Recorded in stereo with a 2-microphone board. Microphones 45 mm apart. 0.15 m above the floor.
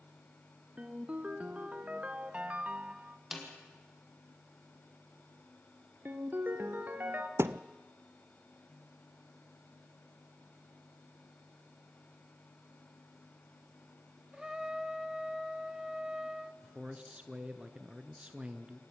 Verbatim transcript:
The forest swayed like an ardent swain.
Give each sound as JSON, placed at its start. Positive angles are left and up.
{"t": 0.8, "sound": "a ringtone", "side_deg": -30, "distance_m": 1.0}
{"t": 3.3, "sound": "a snare drum", "side_deg": -10, "distance_m": 3.0}
{"t": 6.0, "sound": "a ringtone", "side_deg": -45, "distance_m": 1.4}
{"t": 7.4, "sound": "a thud", "side_deg": -65, "distance_m": 0.6}
{"t": 14.3, "sound": "a trumpet", "side_deg": -15, "distance_m": 0.8}
{"t": 16.6, "sound": "a man speaking", "side_deg": -25, "distance_m": 1.6}